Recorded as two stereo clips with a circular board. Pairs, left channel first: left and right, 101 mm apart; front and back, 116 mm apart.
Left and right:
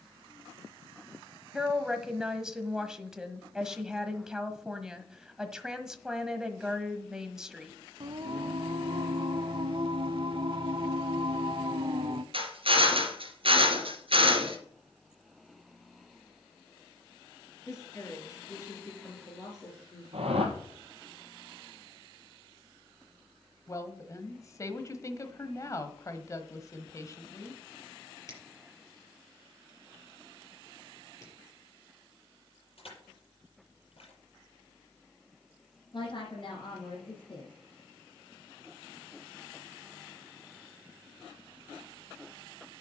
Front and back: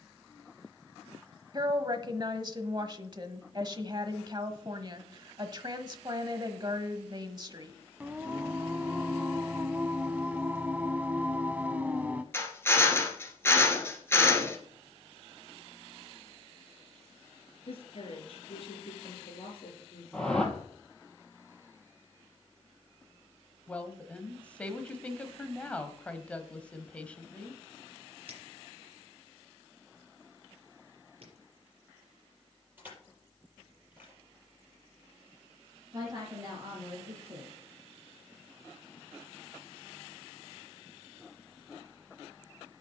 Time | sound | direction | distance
1.5 | a woman speaking | 170° right | 1.1 m
8.0 | singing | 105° right | 0.5 m
12.3 | a drill | 70° right | 2 m
17.6 | a woman speaking | 35° left | 3.5 m
20.1 | a whoosh | 85° right | 2.5 m
23.7 | a woman speaking | 70° left | 1.2 m
28.3 | a finger snap | 150° left | 5 m
32.8 | crushing | 105° left | 6 m
35.9 | a woman speaking | 120° left | 3.5 m